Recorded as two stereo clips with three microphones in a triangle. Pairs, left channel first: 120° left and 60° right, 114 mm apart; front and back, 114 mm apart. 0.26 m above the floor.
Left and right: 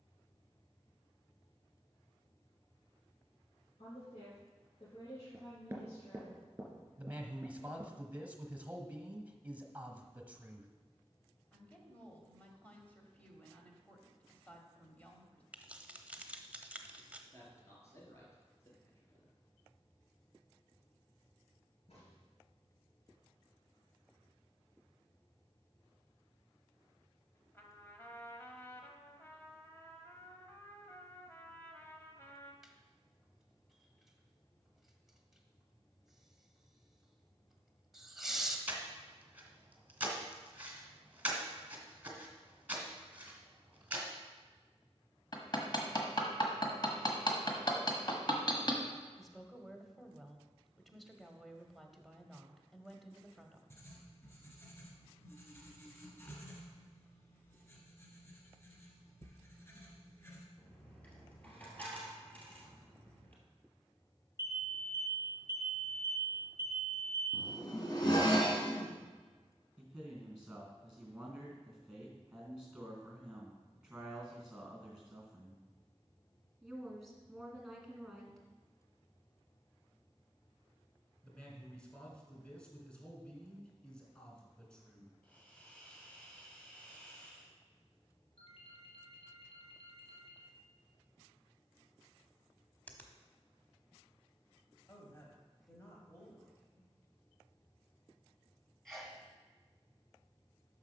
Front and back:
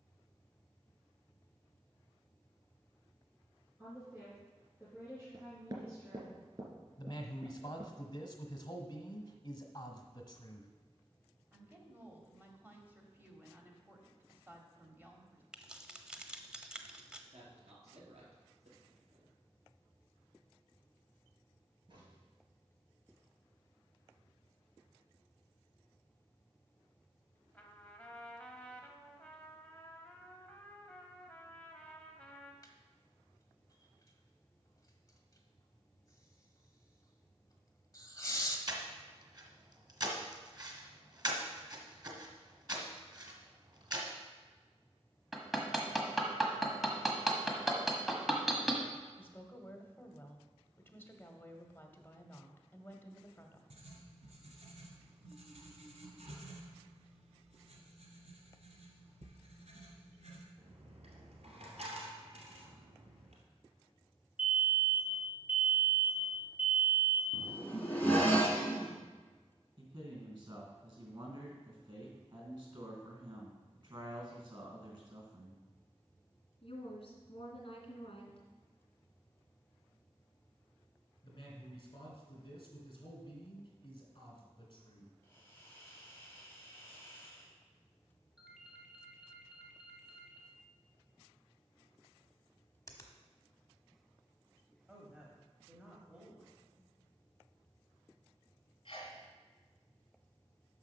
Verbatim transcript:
On the fifth, the British Prime Minister, the man who responds to this with his whole being, is of the truth. I'm getting old. My clients are few and unimportant, aside from Yelmer. That's not said right. He spoke a word of farewell, which Mister Galloway replied to by a nod, and went into the front office. He pitied himself as he wondered if fate had in store for him the trials he saw others suffering. Yours, more than I can write. The man who responds to this with his whole being is of the truth. Oh no, they're not all.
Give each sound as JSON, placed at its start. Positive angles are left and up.
{"t": 3.8, "sound": "a woman speaking", "azimuth_deg": 105, "distance_m": 3.5}
{"t": 5.3, "sound": "knocking", "azimuth_deg": -135, "distance_m": 2.5}
{"t": 7.0, "sound": "a man speaking", "azimuth_deg": 5, "distance_m": 1.2}
{"t": 11.5, "sound": "a woman speaking", "azimuth_deg": 160, "distance_m": 1.4}
{"t": 15.5, "sound": "keys jangling", "azimuth_deg": -110, "distance_m": 0.8}
{"t": 17.3, "sound": "a man speaking", "azimuth_deg": 180, "distance_m": 3.5}
{"t": 21.9, "sound": "a crack", "azimuth_deg": 140, "distance_m": 4.0}
{"t": 27.5, "sound": "a trumpet", "azimuth_deg": 65, "distance_m": 1.0}
{"t": 32.6, "sound": "laughter", "azimuth_deg": 25, "distance_m": 1.4}
{"t": 38.7, "sound": "breathing", "azimuth_deg": -135, "distance_m": 1.5}
{"t": 45.3, "sound": "hammering", "azimuth_deg": 90, "distance_m": 1.3}
{"t": 49.2, "sound": "a woman speaking", "azimuth_deg": 30, "distance_m": 1.1}
{"t": 53.7, "sound": "writing", "azimuth_deg": -175, "distance_m": 1.7}
{"t": 60.6, "sound": "a dropped coin", "azimuth_deg": -165, "distance_m": 2.0}
{"t": 64.4, "sound": "a fire alarm", "azimuth_deg": 110, "distance_m": 2.5}
{"t": 67.3, "sound": "a zipper", "azimuth_deg": 70, "distance_m": 1.8}
{"t": 69.8, "sound": "a man speaking", "azimuth_deg": -145, "distance_m": 3.5}
{"t": 76.6, "sound": "a woman speaking", "azimuth_deg": 30, "distance_m": 2.5}
{"t": 81.2, "sound": "a man speaking", "azimuth_deg": 40, "distance_m": 2.5}
{"t": 85.2, "sound": "a hiss", "azimuth_deg": 50, "distance_m": 1.9}
{"t": 88.4, "sound": "a ringtone", "azimuth_deg": 95, "distance_m": 1.9}
{"t": 92.9, "sound": "a finger snap", "azimuth_deg": 50, "distance_m": 1.1}
{"t": 94.9, "sound": "a woman speaking", "azimuth_deg": 110, "distance_m": 1.5}
{"t": 98.8, "sound": "a sneeze", "azimuth_deg": 30, "distance_m": 2.5}